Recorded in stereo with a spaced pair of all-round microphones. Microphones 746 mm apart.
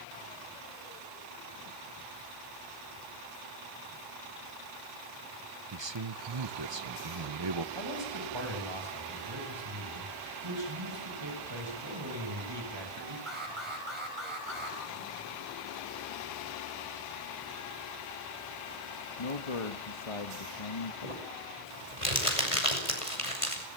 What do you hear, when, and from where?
5.7 s a man speaking: 35° right (ahead or behind), 1.1 m
7.8 s a man speaking: 35° right (ahead or behind), 7.5 m
13.3 s an alarm: 40° right (ahead or behind), 9 m
19.2 s a man speaking: 45° left (ahead or behind), 1.4 m
21.0 s crumpling: 45° left (ahead or behind), 6.5 m